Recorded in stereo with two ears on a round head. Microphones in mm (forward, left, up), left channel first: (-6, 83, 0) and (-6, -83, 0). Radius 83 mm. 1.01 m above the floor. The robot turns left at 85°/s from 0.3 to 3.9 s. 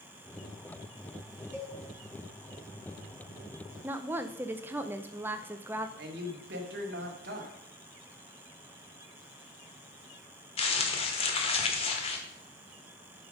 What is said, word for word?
Not once did his countenance relax its gravity. And you better not die.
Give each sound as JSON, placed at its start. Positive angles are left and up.
{"t": 1.5, "sound": "a cowbell", "side_deg": -10, "distance_m": 2.5}
{"t": 3.8, "sound": "a woman speaking", "side_deg": -10, "distance_m": 0.5}
{"t": 6.0, "sound": "a man speaking", "side_deg": -60, "distance_m": 1.9}
{"t": 10.6, "sound": "crumpling", "side_deg": 30, "distance_m": 1.2}